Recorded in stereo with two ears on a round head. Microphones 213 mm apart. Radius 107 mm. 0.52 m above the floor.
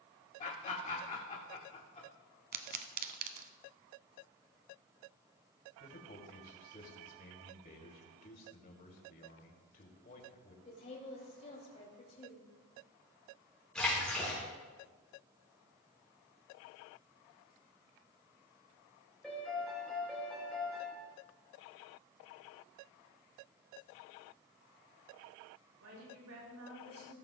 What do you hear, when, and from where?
0.4 s laughter: 35° left (ahead or behind), 1.6 m
2.5 s a pop: 40° right (ahead or behind), 0.9 m
5.8 s a man speaking: 40° left (ahead or behind), 2.5 m
10.7 s a woman speaking: 30° left (ahead or behind), 3.5 m
13.8 s a splash: 5° left (ahead or behind), 4.5 m
19.2 s a piano: 5° left (ahead or behind), 5.5 m
25.8 s a woman speaking: 70° right (ahead or behind), 5.5 m